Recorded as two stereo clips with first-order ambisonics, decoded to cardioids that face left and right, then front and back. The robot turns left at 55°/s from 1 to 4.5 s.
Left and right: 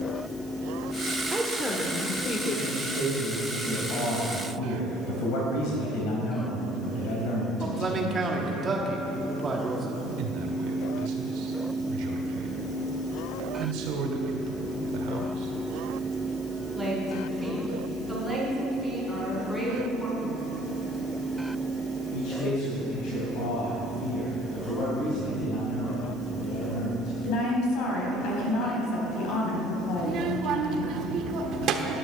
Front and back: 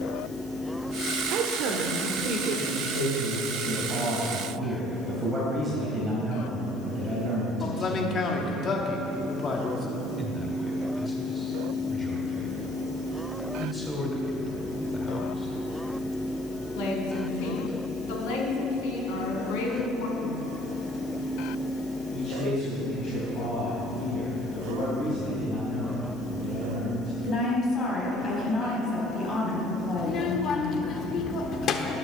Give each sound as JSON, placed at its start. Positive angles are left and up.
{"t": 1.3, "sound": "a woman speaking", "azimuth_deg": -160, "distance_m": 1.2}
{"t": 2.7, "sound": "a man speaking", "azimuth_deg": -155, "distance_m": 3.5}
{"t": 7.6, "sound": "a man speaking", "azimuth_deg": -35, "distance_m": 1.3}
{"t": 10.2, "sound": "a man speaking", "azimuth_deg": -80, "distance_m": 2.5}
{"t": 16.7, "sound": "a woman speaking", "azimuth_deg": 10, "distance_m": 4.0}
{"t": 22.1, "sound": "a man speaking", "azimuth_deg": 60, "distance_m": 3.5}
{"t": 27.2, "sound": "a woman speaking", "azimuth_deg": 65, "distance_m": 4.0}
{"t": 30.0, "sound": "a child speaking", "azimuth_deg": -50, "distance_m": 1.2}